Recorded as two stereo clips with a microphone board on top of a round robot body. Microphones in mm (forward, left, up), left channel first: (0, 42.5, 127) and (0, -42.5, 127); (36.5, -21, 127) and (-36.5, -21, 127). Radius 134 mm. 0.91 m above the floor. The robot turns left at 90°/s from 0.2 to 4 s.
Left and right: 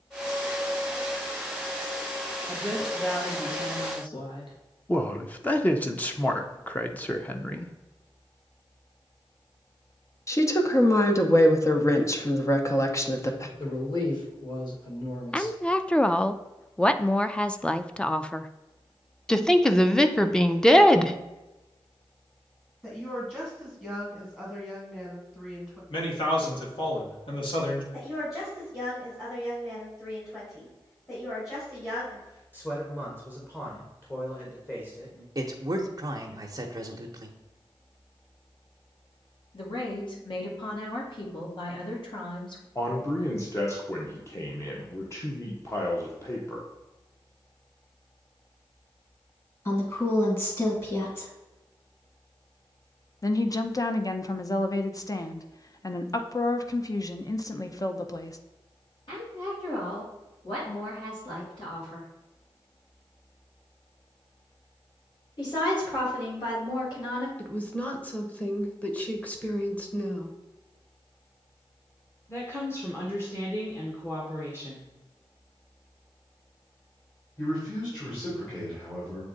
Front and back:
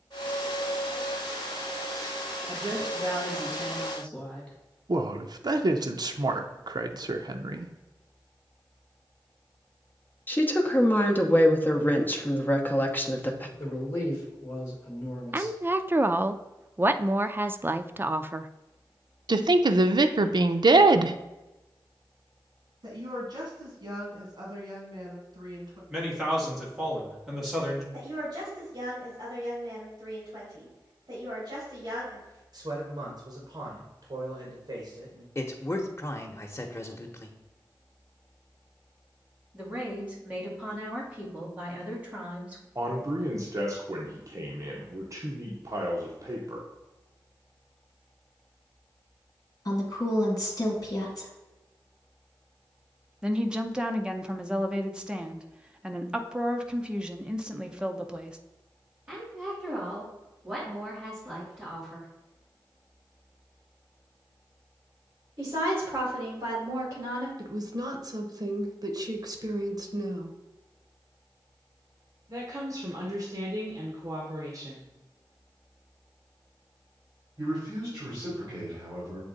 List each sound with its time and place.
2.5 s a woman speaking: 145° right, 1.6 m; by 4.6 s 75° left, 1.6 m
4.9 s a man speaking: 160° left, 0.6 m
10.3 s a woman speaking: 55° left, 1.1 m
13.6 s a man speaking: 55° left, 1.9 m
15.3 s a woman speaking: 160° left, 0.5 m
19.3 s a woman speaking: 175° left, 0.5 m
22.8 s a woman speaking: 160° left, 2 m
25.9 s a man speaking: 95° left, 2 m
27.9 s a woman speaking: 145° left, 3.5 m
32.5 s a man speaking: 155° left, 1.3 m
35.4 s a man speaking: 50° right, 0.8 m
39.5 s a woman speaking: 110° left, 1.9 m
42.8 s a man speaking: 140° left, 1.0 m
49.6 s a woman speaking: 40° left, 2 m
53.2 s a woman speaking: 105° left, 0.8 m
59.1 s a woman speaking: 110° left, 3 m
65.4 s a woman speaking: 130° left, 3.5 m
67.4 s a woman speaking: 160° left, 1.2 m
72.3 s a woman speaking: 145° left, 1.4 m
77.4 s a man speaking: 140° left, 3 m